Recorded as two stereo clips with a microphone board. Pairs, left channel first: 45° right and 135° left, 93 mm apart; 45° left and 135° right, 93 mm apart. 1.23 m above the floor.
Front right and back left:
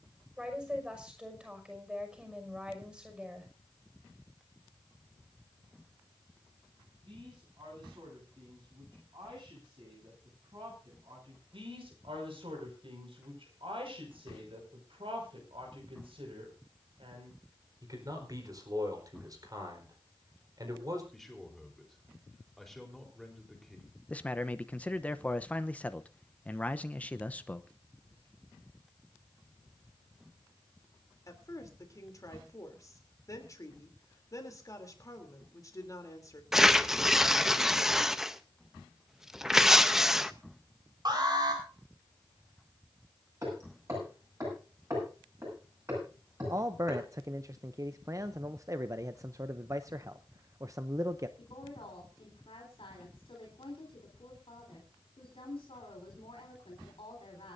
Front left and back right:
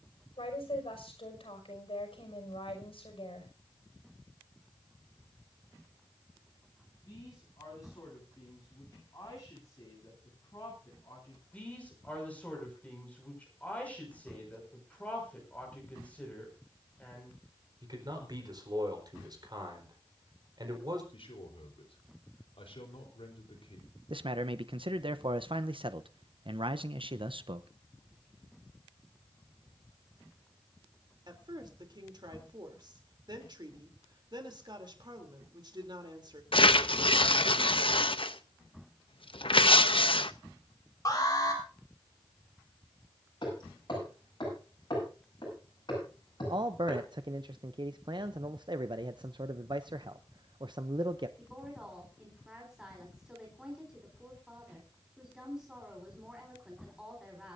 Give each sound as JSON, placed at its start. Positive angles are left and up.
{"t": 0.4, "sound": "a woman speaking", "azimuth_deg": 60, "distance_m": 6.0}
{"t": 7.0, "sound": "a man speaking", "azimuth_deg": 100, "distance_m": 9.5}
{"t": 11.5, "sound": "a man speaking", "azimuth_deg": 120, "distance_m": 5.5}
{"t": 17.8, "sound": "a man speaking", "azimuth_deg": -175, "distance_m": 4.5}
{"t": 21.1, "sound": "a man speaking", "azimuth_deg": 45, "distance_m": 4.0}
{"t": 24.1, "sound": "a man speaking", "azimuth_deg": -120, "distance_m": 0.8}
{"t": 28.0, "sound": "whispering", "azimuth_deg": 125, "distance_m": 8.5}
{"t": 31.3, "sound": "a woman speaking", "azimuth_deg": -100, "distance_m": 3.0}
{"t": 36.5, "sound": "tearing paper", "azimuth_deg": 50, "distance_m": 0.7}
{"t": 41.0, "sound": "an alarm", "azimuth_deg": 95, "distance_m": 4.5}
{"t": 43.4, "sound": "hammering", "azimuth_deg": 80, "distance_m": 9.5}
{"t": 46.5, "sound": "a man speaking", "azimuth_deg": -170, "distance_m": 0.6}
{"t": 51.4, "sound": "a woman speaking", "azimuth_deg": -55, "distance_m": 4.0}